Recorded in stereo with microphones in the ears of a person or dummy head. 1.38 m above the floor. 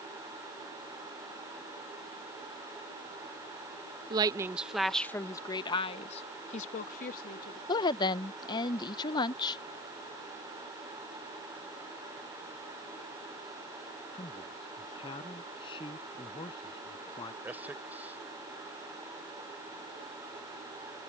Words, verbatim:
Lightnings flashed from his great eyes. He spoke fiercely to them. Go ahead then, and eat your lunch. Cattle, sheep, and horses were quite Essex.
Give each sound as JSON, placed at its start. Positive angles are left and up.
{"t": 4.1, "sound": "a woman speaking", "side_deg": -25}
{"t": 7.7, "sound": "a woman speaking", "side_deg": 25}
{"t": 14.1, "sound": "a man speaking", "side_deg": 30}
{"t": 17.4, "sound": "a man speaking", "side_deg": -10}